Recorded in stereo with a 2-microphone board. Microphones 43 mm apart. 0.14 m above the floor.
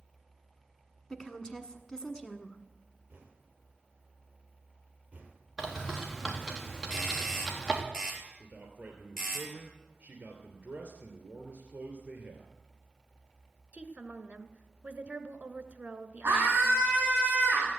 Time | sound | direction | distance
1.1 | a woman speaking | 15° left (ahead or behind) | 1.4 m
3.1 | knocking | 35° right (ahead or behind) | 3.5 m
5.6 | a bird | 5° right (ahead or behind) | 4 m
6.9 | a doorbell | 15° right (ahead or behind) | 4 m
8.4 | a man speaking | 30° right (ahead or behind) | 2.5 m
13.7 | a woman speaking | 35° right (ahead or behind) | 1.4 m
16.2 | a scream | 50° right (ahead or behind) | 6.5 m